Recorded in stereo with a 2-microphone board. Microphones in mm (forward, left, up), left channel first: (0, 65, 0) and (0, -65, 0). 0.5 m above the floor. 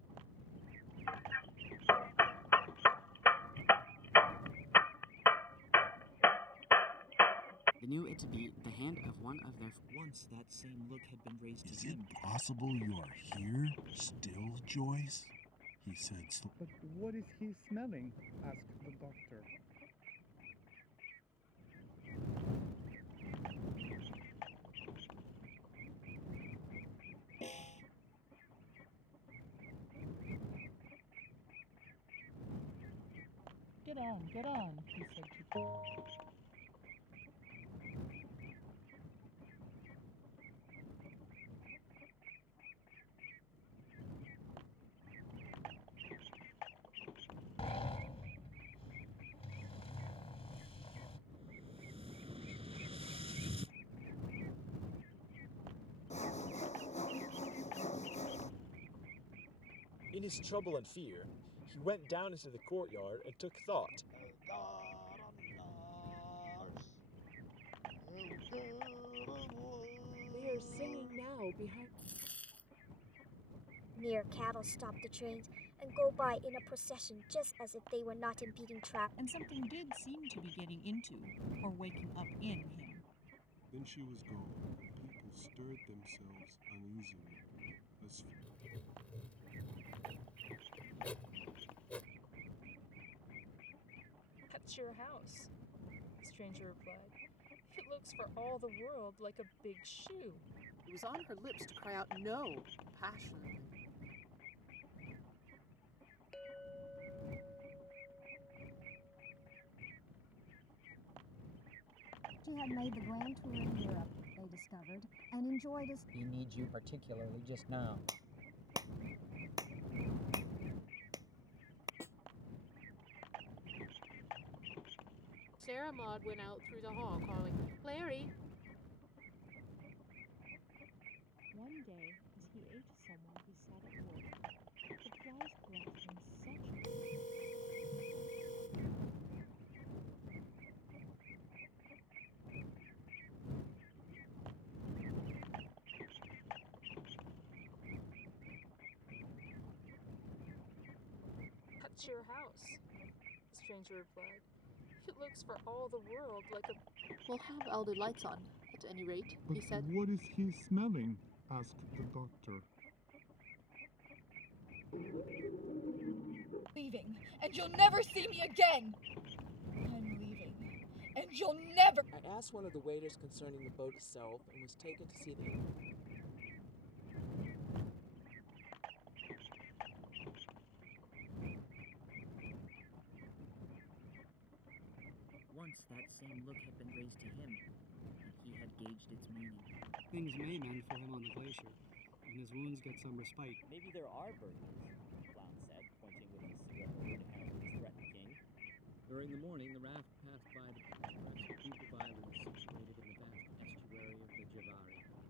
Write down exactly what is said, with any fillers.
They knew it to be the hand of one of their... Once that same look had been raised to him. Is it possible you are here still, Joyce? He said so. But what is he smelling? Asked the doctor. Get on, get on, he said to them. In his trouble and fear, he went down into the courtyard and took thought. They are singing now behind... Near cattle stop the trains and go by in a procession just as if they were not impeding traffic. And something did seem to be getting into, or waking up in him. Then she was gone. People stirred themselves uneasily. As That's your house, the stranger replied. It looks for all the world like a big shoe. It was on her lips to cry out no, passionately. She had made the grand tour of Europe, they discovered, and enjoyed us. He needs you particularly just now. Sarah Maud went out through the hall calling, Larry! One day, as he ate someone who sat at work, the flies brought him such... That's your house, the stranger replied. It looks for all the world like a... We'll have all the lights on, at any rate, but he said. What is he smelling? Asked the doctor. Leaving, and you'll never see me again! I'm leaving, and you'll never... I asked one of the waiters concerning the boat itself, and was taken to see the... Once that same look had been raised to him, and he had gauged its meaning. Things may mend for him on the glacier, and his wounds get some respite. Maybe there are burglars, Blount said, pointing with his cigarette over to Henry, the threatened king. During the morning, the raft passed by the picturesque Dubai was situated in the vast estuary of the Javari.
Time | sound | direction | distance
1.1 | hammering | 20° left (ahead or behind) | ?
7.8 | a man speaking | 35° left (ahead or behind) | ?
9.9 | a man speaking | 65° right (ahead or behind) | ?
11.6 | a man speaking | 75° left (ahead or behind) | ?
16.6 | a man speaking | 10° right (ahead or behind) | ?
27.4 | a snare drum | 60° left (ahead or behind) | ?
33.9 | a woman speaking | 65° right (ahead or behind) | ?
35.5 | a bell | 50° right (ahead or behind) | ?
47.6 | a sliding door | 50° left (ahead or behind) | ?
51.3 | an explosion | 45° right (ahead or behind) | ?
56.1 | sawing | 60° left (ahead or behind) | ?
60.1 | a man speaking | 45° left (ahead or behind) | ?
64.1 | singing | 65° left (ahead or behind) | ?
70.3 | a woman speaking | 55° right (ahead or behind) | ?
72.0 | a dropped coin | 10° left (ahead or behind) | ?
74.0 | a woman speaking | 5° right (ahead or behind) | ?
79.2 | a woman speaking | 60° left (ahead or behind) | ?
83.7 | a man speaking | 60° right (ahead or behind) | ?
88.4 | writing | 10° left (ahead or behind) | ?
94.5 | a woman speaking | 65° left (ahead or behind) | ?
100.9 | a woman speaking | 25° right (ahead or behind) | ?
106.3 | a clink | 5° left (ahead or behind) | ?
112.4 | a woman speaking | 30° left (ahead or behind) | ?
116.1 | a man speaking | 45° right (ahead or behind) | ?
118.1 | a clap | 30° right (ahead or behind) | ?
122.0 | a snare drum | 20° right (ahead or behind) | ?
125.6 | a woman speaking | 5° left (ahead or behind) | ?
131.5 | a woman speaking | 50° right (ahead or behind) | ?
136.8 | a phone ringing | 80° left | ?
151.8 | a woman speaking | 35° left (ahead or behind) | ?
157.3 | a woman speaking | 35° right (ahead or behind) | ?
159.5 | a man speaking | 65° right (ahead or behind) | ?
164.9 | laughter | 75° left (ahead or behind) | ?
166.8 | a shout | 55° right (ahead or behind) | ?
172.1 | a woman speaking | 40° left (ahead or behind) | ?
185.5 | a man speaking | 10° left (ahead or behind) | ?
190.1 | a man speaking | 70° right (ahead or behind) | ?
193.7 | a man speaking | 15° left (ahead or behind) | ?
199.1 | a man speaking | 50° right (ahead or behind) | ?